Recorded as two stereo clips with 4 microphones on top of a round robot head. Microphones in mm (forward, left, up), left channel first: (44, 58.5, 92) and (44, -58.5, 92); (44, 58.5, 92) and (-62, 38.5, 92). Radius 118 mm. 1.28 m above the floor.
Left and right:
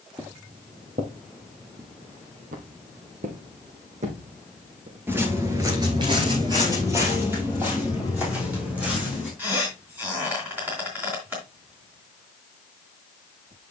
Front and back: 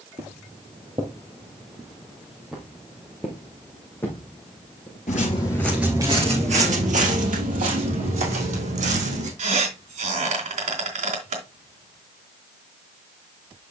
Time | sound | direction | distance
0.2 | footsteps | 150° right | 1.6 m
5.1 | footsteps | 25° right | 1.5 m
9.4 | a squeak | 170° right | 3 m